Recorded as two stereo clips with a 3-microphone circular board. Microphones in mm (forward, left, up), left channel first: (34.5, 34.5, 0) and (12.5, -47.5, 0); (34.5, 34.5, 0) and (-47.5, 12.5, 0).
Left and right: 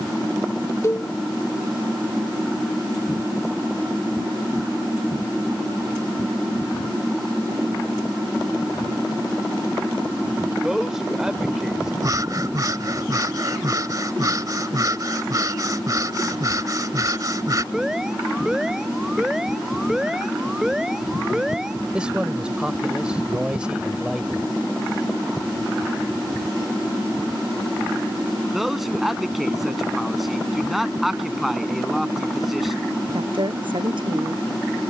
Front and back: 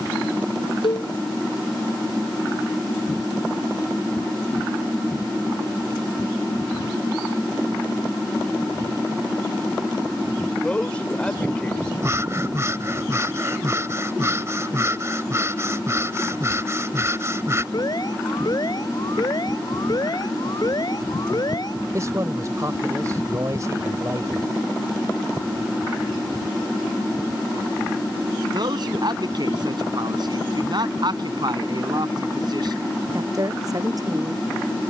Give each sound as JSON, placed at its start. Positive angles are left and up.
{"t": 0.8, "sound": "a cowbell", "azimuth_deg": 20}
{"t": 10.6, "sound": "a man speaking", "azimuth_deg": -35}
{"t": 12.0, "sound": "breathing", "azimuth_deg": -125}
{"t": 17.7, "sound": "an alarm", "azimuth_deg": -20}
{"t": 21.9, "sound": "a man speaking", "azimuth_deg": -175}
{"t": 28.5, "sound": "a man speaking", "azimuth_deg": 170}
{"t": 33.1, "sound": "a woman speaking", "azimuth_deg": -125}